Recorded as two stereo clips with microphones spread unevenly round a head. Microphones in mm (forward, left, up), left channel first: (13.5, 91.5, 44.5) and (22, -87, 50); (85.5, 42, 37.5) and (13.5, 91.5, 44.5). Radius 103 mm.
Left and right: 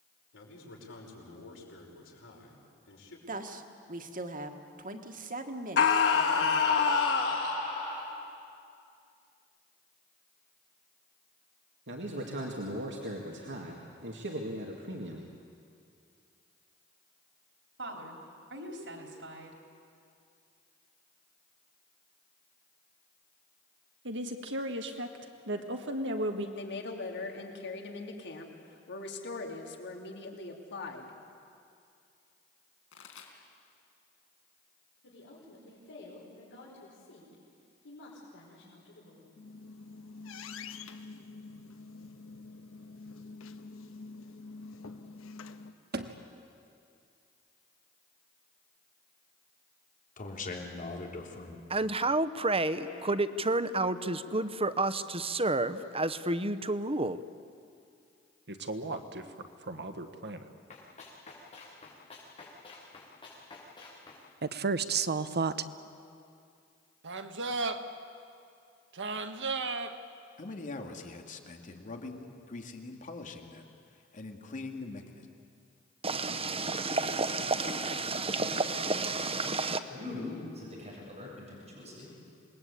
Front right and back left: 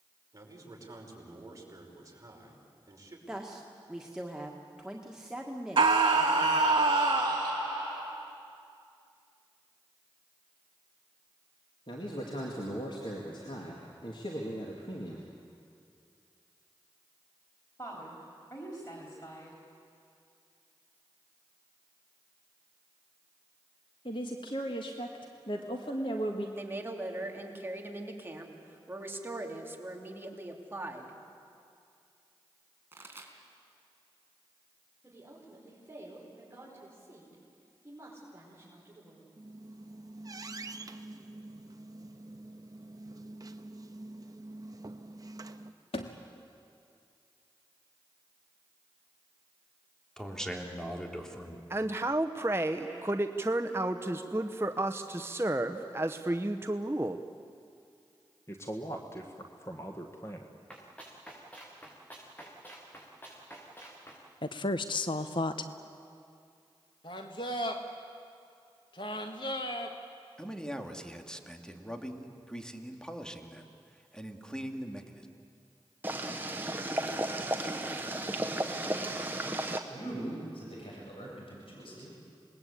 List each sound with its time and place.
0.3 s a man speaking: 95° left, 5.5 m
3.3 s a woman speaking: 130° right, 1.6 m
5.8 s a scream: 125° left, 1.8 m
11.9 s a man speaking: 75° right, 2 m
17.8 s a woman speaking: 100° right, 4 m
24.1 s a woman speaking: 75° right, 1.5 m
26.6 s a woman speaking: 85° left, 3 m
32.9 s a pop: 85° left, 3.5 m
35.0 s a woman speaking: 85° left, 5 m
39.4 s a squeak: 105° left, 1.0 m
45.9 s a thud: 60° right, 1.2 m
50.2 s a man speaking: 50° left, 3.5 m
51.7 s a man speaking: 145° right, 0.7 m
58.5 s a man speaking: 95° right, 1.6 m
60.7 s running footsteps: 45° left, 6.5 m; by 64.2 s 25° left, 7.5 m
64.4 s a woman speaking: 65° right, 0.9 m
67.0 s a man speaking: 80° right, 1.5 m
70.4 s a man speaking: 50° left, 2 m
76.0 s boiling: 140° right, 0.8 m
79.9 s a man speaking: 35° right, 7.5 m